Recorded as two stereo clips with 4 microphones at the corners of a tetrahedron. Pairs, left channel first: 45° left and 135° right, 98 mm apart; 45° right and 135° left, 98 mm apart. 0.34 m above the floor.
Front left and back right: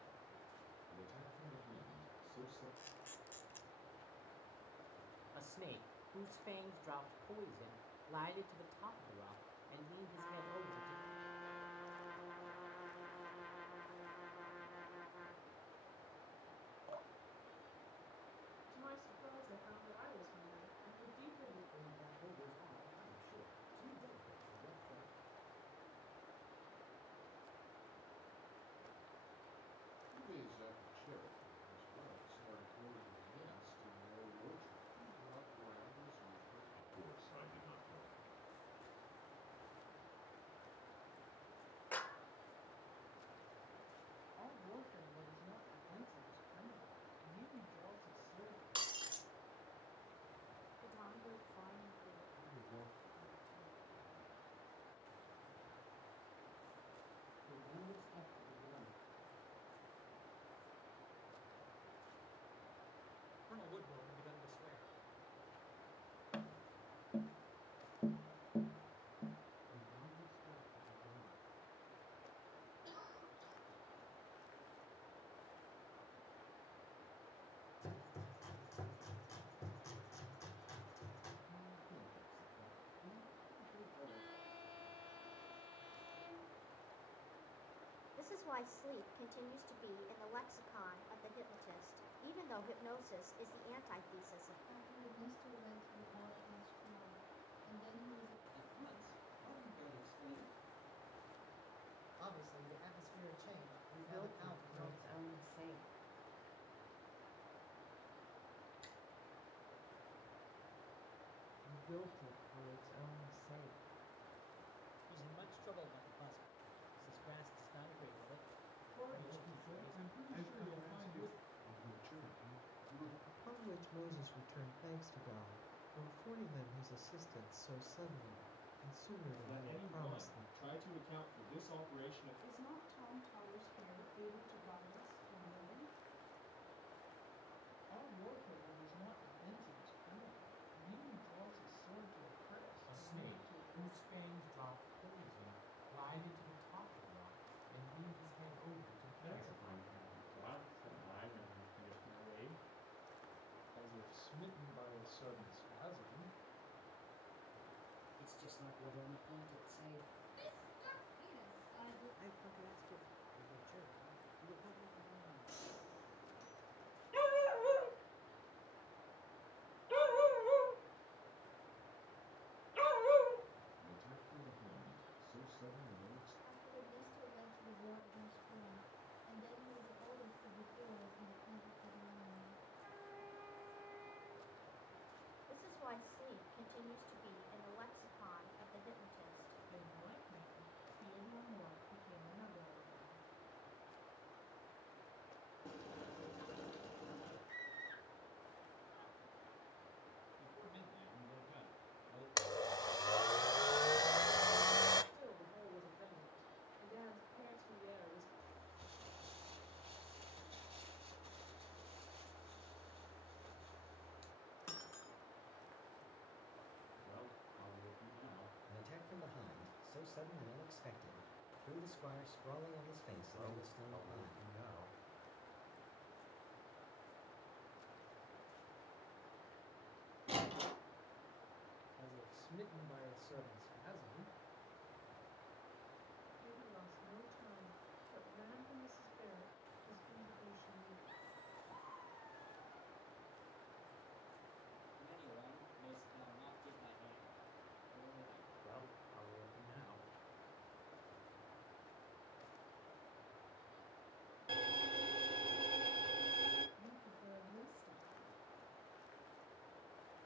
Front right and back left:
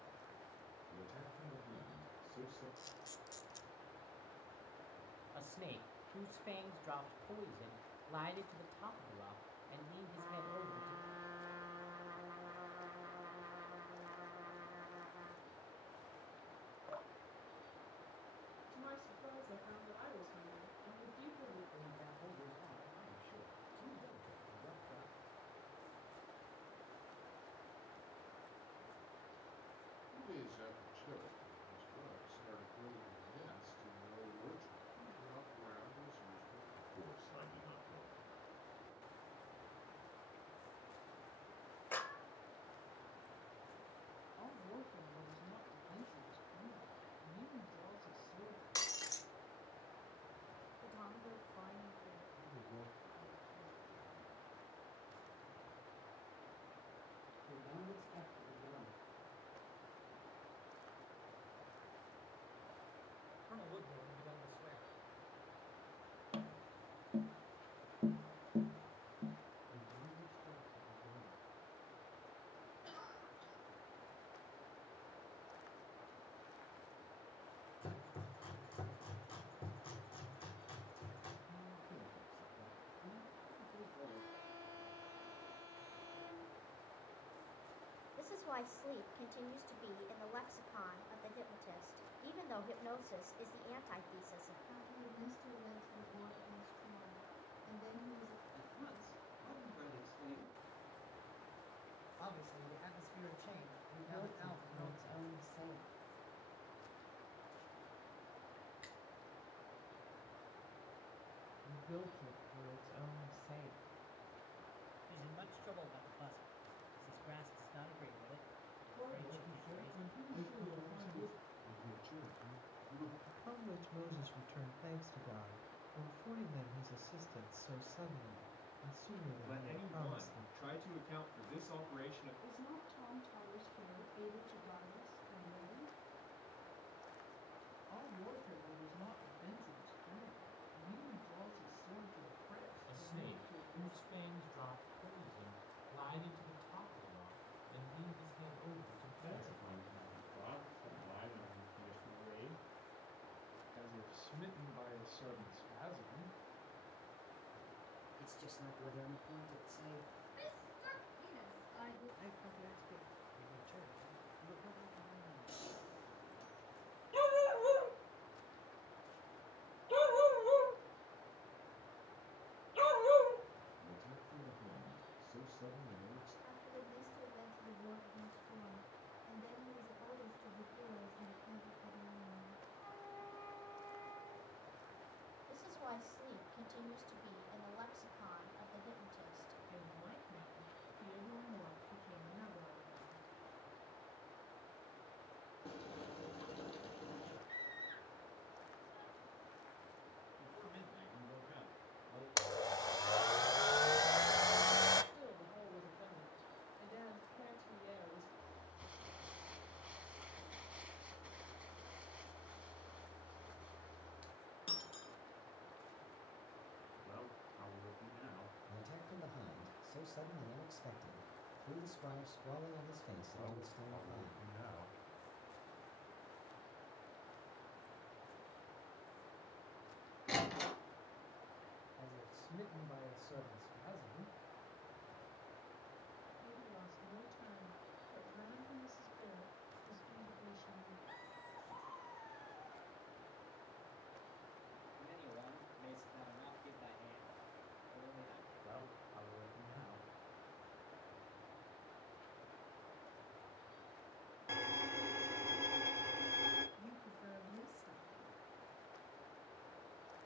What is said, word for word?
The attack from behind, so slow. A snake, whose fangs dropped poison, glided to the top of the rock and leaned his head over to... To my surprise, I found that I was hungry, and the deeper the... In that holders are, I am sure, too delicate for that part. Two days after Cherry and his brother started building a nest in the old orchard, he walked around as usual. Of course, I did not help him. Our warfare was not adventurous friendly, and even draws a sword. The Dongo finally did it. The warfare. The longest effort of the runner. Colonel Woodville had begun to swear. The longest stretch of the run. This is why sleep continues to be in the lexicon of the hypnotist, even though hypnosis is the antithesis of... After he administered a medicine that wrought against Trelawney, and then he was... At once? Why didn't Brenda explain? Obviously, the atmosphere had changed. We found it out from Milton's own saint. We built it for its own sake. She's in much trouble about the buzzer. Since Grass does not agree with it, he's afraid she can't raise it. I'm pretty I've sure you'll find it of your charity. You upon which Moses returned thanks to God for affording them his assistance so suddenly and sooner than Let he had promised them. Try to account for this alteration of... Is not Tom Towers here able to guide us and willing? Our warfare that is not adventurous criminal, and even draws his sword to oppress. A snake, whose fangs dropped poison, glided to the top of the rock and leaned his head over to... That's a fine cabin spot, said I when I had finished my raid. As if smitten by a sudden spasm. It's just like weather on a point at sea. Mister Venus! I will... I've come to ask if, of your charity, you will help me find... The attack from behind, so sudden and unexpected. After he administered lead to the war against Troy, and then he was the oldest of the heroes in the Camp of Agamemnon. This is why sleep continues to be in the lexicon of the hypnotist. A white man, Theodore North, became another of them. Before midnight, he woke up. No. Still, the hall was effeminate, and as Pointrier was... Well, how will it be now? An attack from behind, so sudden and unexpected, threw the squire sprawling on his face well, into a stone how pile. Will it be now? As if smitten by a sudden spasm. Peggy lost no time, but ran to Missus Barrett, whose intubation needed. Many a one mayst thou not give thy hand, but only thy tongue. Well, how will it be now? You prefer a blue stocking.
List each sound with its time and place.
0.9 s a man speaking: 150° right, 5 m
2.8 s a camera shutter: 20° right, 0.7 m
5.3 s a man speaking: 175° right, 1.1 m
10.2 s a trumpet: 130° left, 1.2 m
16.9 s dripping: 150° right, 0.5 m
18.7 s a woman speaking: 175° left, 4 m
21.7 s a man speaking: 100° right, 1.0 m
30.1 s a man speaking: 130° right, 3 m
36.8 s a man speaking: straight ahead, 3 m
41.9 s a clap: 10° right, 0.7 m
44.4 s a woman speaking: 70° right, 2 m
48.8 s breaking glass: 100° right, 0.9 m
50.8 s a woman speaking: 5° left, 0.9 m
52.4 s a man speaking: 10° right, 3 m
57.5 s a man speaking: 150° right, 5 m
63.5 s a man speaking: 115° left, 1.4 m
66.3 s tapping: 125° left, 0.7 m
69.7 s a man speaking: 150° left, 2.5 m
72.8 s a cough: 150° right, 1.2 m
77.8 s chopping: 15° right, 5.5 m
81.5 s a man speaking: 30° left, 2.5 m
84.0 s a violin: 15° left, 3.5 m
88.2 s a woman speaking: straight ahead, 1.0 m
94.7 s a woman speaking: 10° left, 3 m
98.5 s a woman speaking: 120° right, 3 m
102.2 s a man speaking: 100° right, 1.9 m
103.9 s a woman speaking: 70° right, 1.5 m
108.8 s a finger snap: 150° right, 1.8 m
111.6 s a woman speaking: 60° left, 1.3 m
115.1 s a man speaking: 75° left, 1.2 m
119.0 s a man speaking: 175° left, 2.5 m
120.3 s a man speaking: 155° left, 3 m
123.3 s a woman speaking: 85° left, 1.1 m
129.4 s a man speaking: 35° left, 3 m
132.4 s a woman speaking: 10° right, 2.5 m
137.9 s a woman speaking: 20° left, 2.5 m
142.9 s a man speaking: 85° right, 2.5 m
149.2 s a man speaking: 5° right, 4.5 m
153.8 s a man speaking: 60° left, 1.9 m
158.2 s a man speaking: 130° right, 3 m
160.4 s a shout: 20° left, 4 m
162.2 s a man speaking: 165° right, 0.9 m
165.5 s a gunshot: 15° right, 4 m
167.1 s a dog barking: 30° right, 2.5 m
173.8 s a man speaking: straight behind, 4 m
176.4 s a woman speaking: 20° left, 3 m
182.7 s a flute: 75° right, 1.3 m
185.5 s a woman speaking: 110° left, 1.4 m
189.7 s a woman speaking: 25° left, 3 m
195.7 s boiling: 25° right, 3 m
197.5 s a scream: straight ahead, 4 m
200.4 s a man speaking: 155° right, 3.5 m
202.4 s a blender: straight ahead, 0.5 m
205.1 s a woman speaking: 95° right, 1.8 m
208.4 s crumpling: 150° right, 1.1 m
214.7 s breaking glass: 20° right, 2 m
217.1 s a man speaking: 30° left, 2.5 m
218.7 s a man speaking: 30° right, 1.9 m
223.3 s a man speaking: 90° right, 1.5 m
230.3 s a door slam: 130° right, 4 m
232.0 s a man speaking: 40° right, 1.0 m
236.4 s a woman speaking: 80° right, 1.6 m
241.1 s laughter: 10° left, 5 m
245.0 s a man speaking: 20° left, 4.5 m
248.6 s a man speaking: 105° left, 1.5 m
254.5 s a violin: 160° right, 0.7 m
256.8 s a woman speaking: 140° right, 1.6 m